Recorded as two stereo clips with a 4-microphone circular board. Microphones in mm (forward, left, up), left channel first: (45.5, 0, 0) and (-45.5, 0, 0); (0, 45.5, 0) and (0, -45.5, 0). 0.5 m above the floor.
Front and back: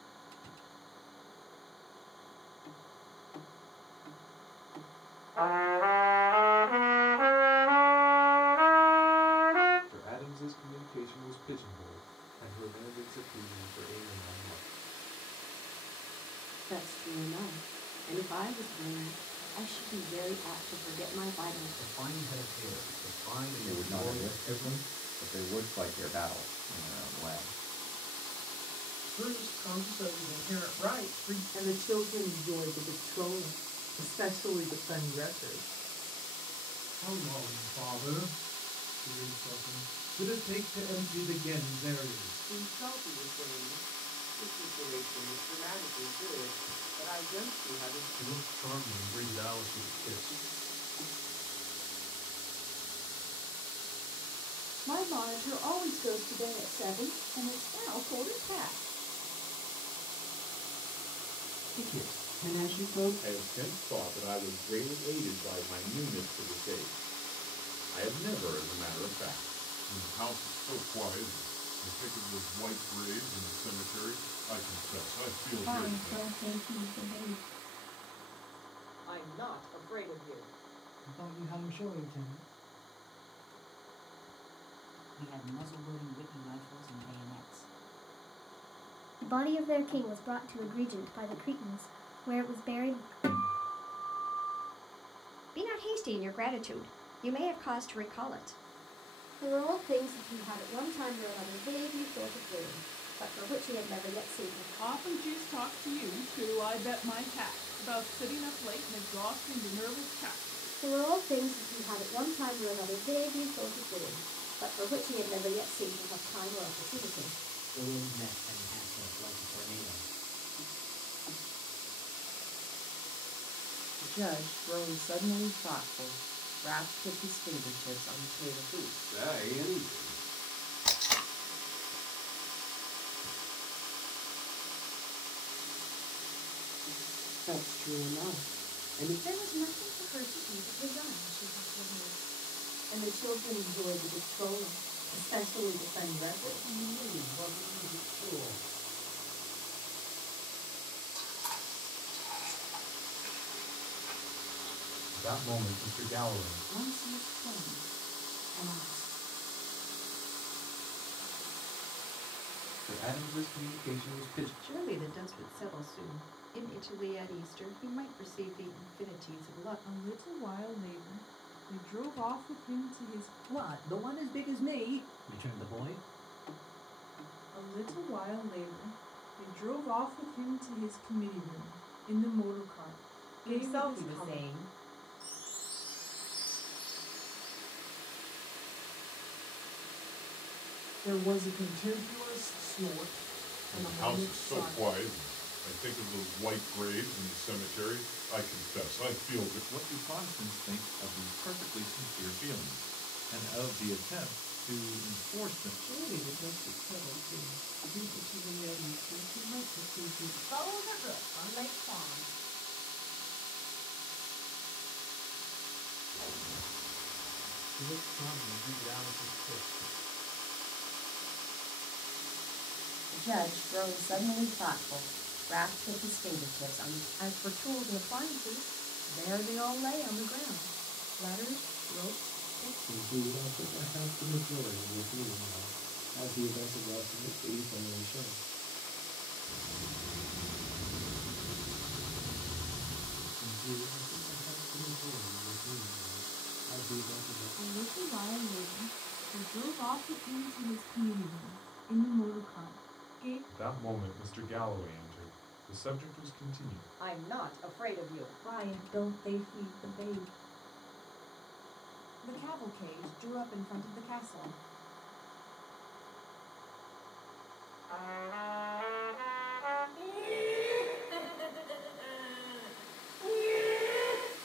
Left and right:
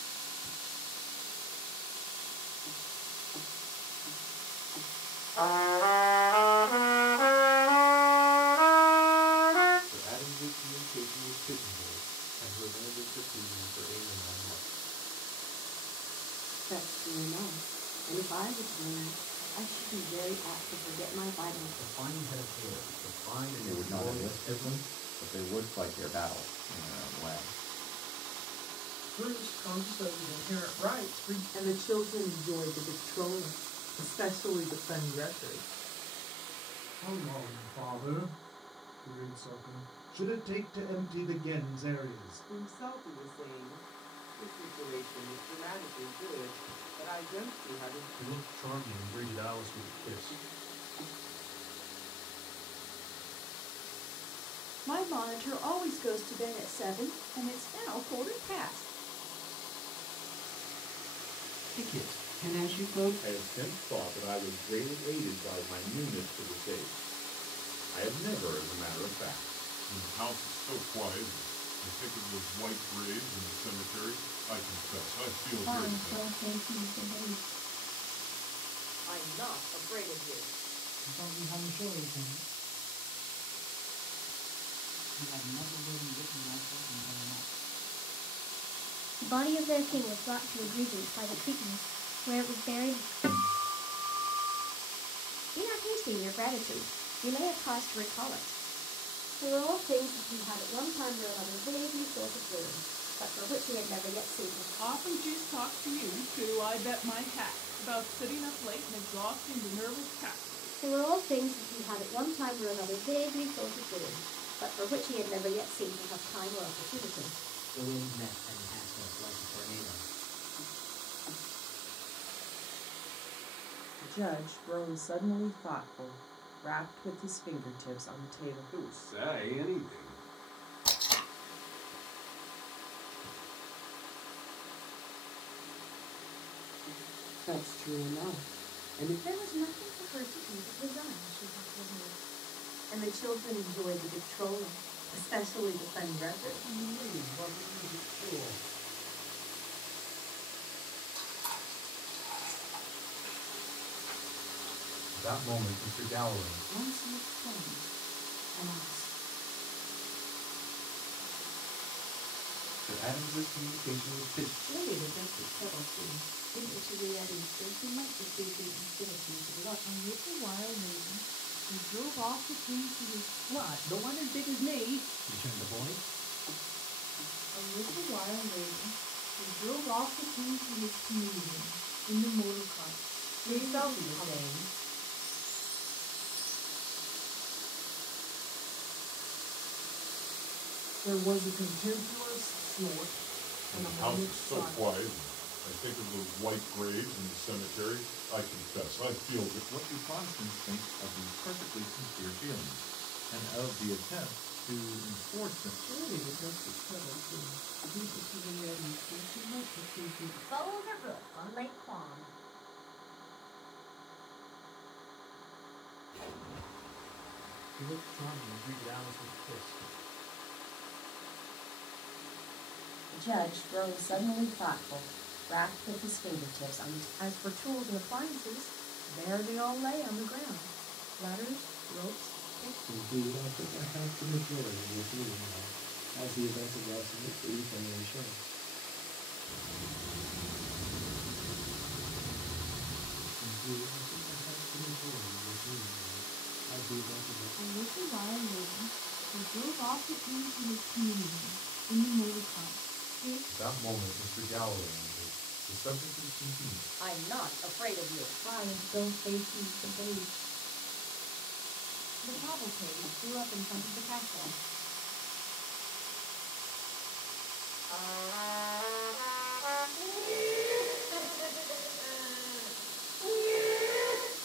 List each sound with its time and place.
5.4 s a trumpet: 125° left, 0.9 m
9.9 s a man speaking: 30° right, 1.6 m
16.7 s a woman speaking: 85° left, 0.9 m
21.8 s a man speaking: 85° right, 1.9 m
23.6 s a man speaking: 90° left, 0.8 m
29.2 s a woman speaking: 80° right, 1.8 m
31.5 s a woman speaking: 150° left, 0.8 m
37.0 s a man speaking: 115° right, 1.2 m
42.5 s a woman speaking: 55° left, 0.9 m
48.2 s a man speaking: 100° right, 1.7 m
54.9 s a woman speaking: straight behind, 0.9 m
61.8 s a woman speaking: 15° right, 1.8 m
63.2 s a man speaking: 130° left, 0.9 m
69.9 s a man speaking: 5° right, 1.6 m
75.7 s a woman speaking: 115° left, 1.1 m
79.1 s a woman speaking: 20° right, 1.4 m
81.0 s a man speaking: 45° right, 0.9 m
85.2 s a man speaking: 90° left, 1.2 m
89.2 s a woman speaking: 165° left, 0.7 m
93.2 s a guitar: 170° right, 1.0 m
95.5 s a woman speaking: 100° left, 0.9 m
99.4 s a woman speaking: 130° right, 1.1 m
104.8 s a woman speaking: 35° left, 0.6 m
110.8 s a woman speaking: 165° right, 0.9 m
117.7 s a man speaking: 35° left, 1.2 m
124.0 s a woman speaking: 65° left, 0.8 m
128.7 s a man speaking: 140° right, 1.1 m
130.8 s tape being pulled: 80° left, 0.7 m
137.5 s a woman speaking: 105° left, 0.8 m
139.2 s a woman speaking: 95° right, 1.1 m
142.9 s a woman speaking: 175° right, 1.4 m
146.4 s a man speaking: 115° left, 1.3 m
151.2 s chewing: 100° right, 1.7 m
155.1 s a man speaking: 140° right, 1.7 m
156.7 s a woman speaking: 110° right, 1.9 m
162.9 s a man speaking: 15° right, 1.3 m
164.6 s a woman speaking: 85° left, 1.2 m
169.8 s a woman speaking: 5° left, 0.7 m
173.5 s a man speaking: 155° left, 0.7 m
177.5 s a woman speaking: 105° left, 1.1 m
183.4 s a woman speaking: 115° right, 1.4 m
185.2 s a chime: 15° left, 1.0 m
191.0 s a woman speaking: 80° right, 1.7 m
193.7 s a man speaking: 80° right, 1.4 m
199.7 s a man speaking: 95° left, 0.7 m
205.8 s a woman speaking: 90° right, 2 m
210.5 s a woman speaking: 15° left, 1.4 m
216.1 s a splash: 160° right, 1.4 m
217.8 s a man speaking: 100° right, 2 m
223.1 s a woman speaking: 110° left, 1.0 m
227.2 s a woman speaking: 55° right, 0.8 m
232.9 s a man speaking: 25° left, 1.0 m
239.5 s a sliding door: 15° left, 0.8 m
243.4 s a man speaking: 105° right, 1.9 m
247.6 s a woman speaking: 75° left, 1.7 m
253.5 s a man speaking: 110° left, 1.1 m
257.0 s a woman speaking: 165° right, 0.8 m
258.4 s a woman speaking: 55° right, 1.7 m
262.2 s a woman speaking: 25° right, 0.9 m
267.9 s a trumpet: 75° right, 1.6 m
270.0 s laughter: 70° right, 1.3 m